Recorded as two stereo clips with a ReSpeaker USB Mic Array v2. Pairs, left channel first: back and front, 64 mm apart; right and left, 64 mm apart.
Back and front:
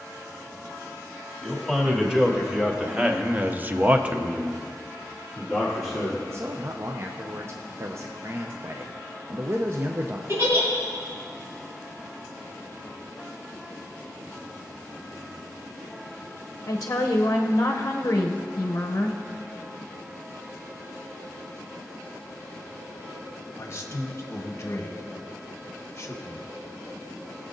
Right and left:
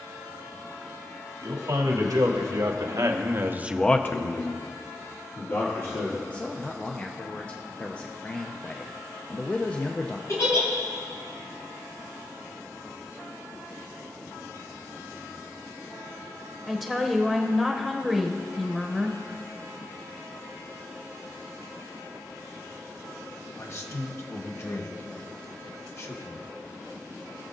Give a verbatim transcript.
You'll find it a joke if you have to hang, as you ought to, and the doctor said... So, not long afterwards, there was a grand wedding, and the widow's younger daughter... I tell you, I'm not hungry, he murmured. I stooped over Jane, shook him.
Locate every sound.
1.4 s a man speaking: 80° left, 2.5 m; by 6.2 s 90° right, 2.5 m
6.3 s a man speaking: 25° right, 0.5 m
10.3 s a giggle: 45° right, 3 m
16.7 s a woman speaking: 170° right, 0.7 m
23.6 s a man speaking: 135° right, 1.0 m